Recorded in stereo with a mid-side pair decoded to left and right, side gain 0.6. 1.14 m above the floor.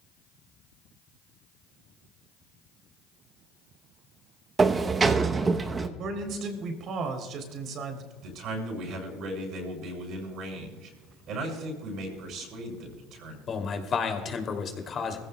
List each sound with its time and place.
4.6 s a sliding door: 30° right, 0.9 m
6.0 s a man speaking: 55° right, 3.5 m
8.2 s a man speaking: 60° right, 6 m
13.5 s a man speaking: 40° left, 2.5 m